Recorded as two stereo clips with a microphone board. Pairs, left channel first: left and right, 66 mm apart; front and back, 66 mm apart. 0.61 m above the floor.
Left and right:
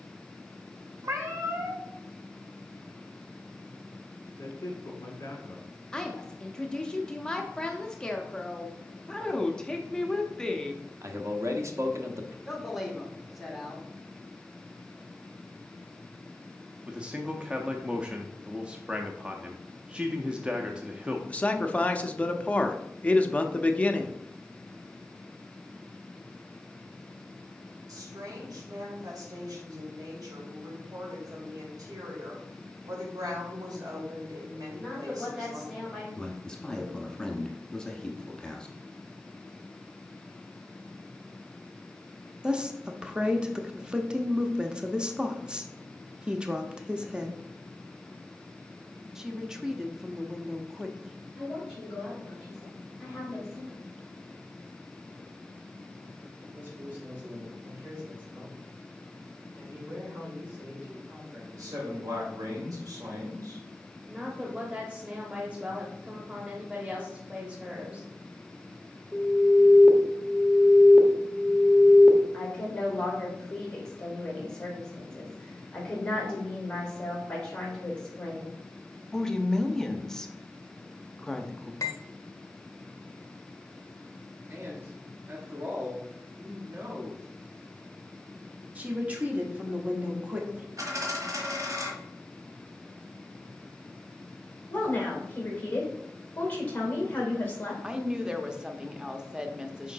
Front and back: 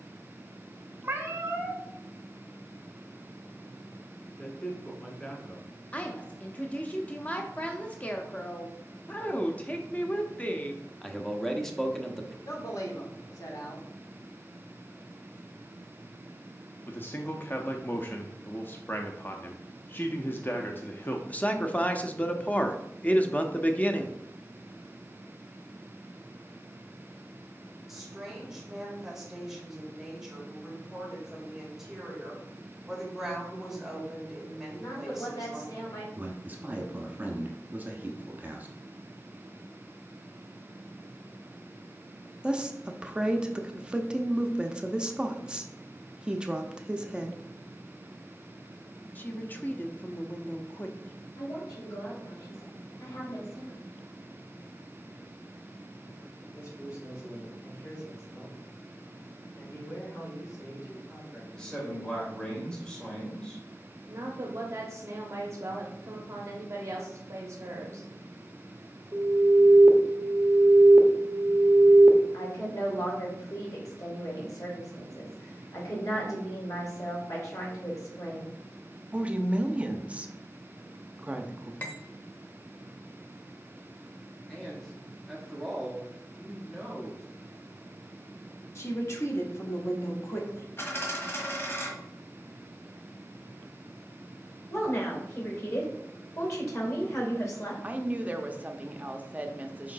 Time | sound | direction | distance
1.0 | a cat meowing | 125° right | 1.2 m
4.4 | a man speaking | 65° left | 1.4 m
5.9 | a woman speaking | 30° left | 0.6 m
9.1 | a woman speaking | 30° left | 0.6 m
11.0 | a man speaking | 85° right | 0.8 m
12.4 | a man speaking | straight ahead | 1.5 m
16.9 | a man speaking | 30° right | 0.6 m
21.3 | a man speaking | 40° left | 0.6 m
27.9 | a woman speaking | 100° right | 2.5 m
34.8 | a woman speaking | straight ahead | 3.5 m
36.2 | a man speaking | 160° left | 1.1 m
42.4 | a woman speaking | 135° right | 0.6 m
49.1 | a woman speaking | 20° right | 0.6 m
51.4 | a woman speaking | straight ahead | 2.5 m
56.5 | a man speaking | 30° right | 3 m
61.5 | a man speaking | 80° right | 2.5 m
64.1 | a woman speaking | 155° right | 0.9 m
69.1 | an alarm | 150° right | 0.8 m
72.3 | a woman speaking | 15° left | 3 m
79.1 | a woman speaking | 160° left | 0.6 m
81.8 | cutlery clinking | 60° left | 0.7 m
84.5 | a man speaking | 85° right | 1.0 m
88.8 | a woman speaking | 30° right | 1.2 m
90.8 | a dropped coin | 55° right | 1.4 m
94.7 | a woman speaking | 30° left | 2.5 m
97.8 | a woman speaking | 150° right | 0.7 m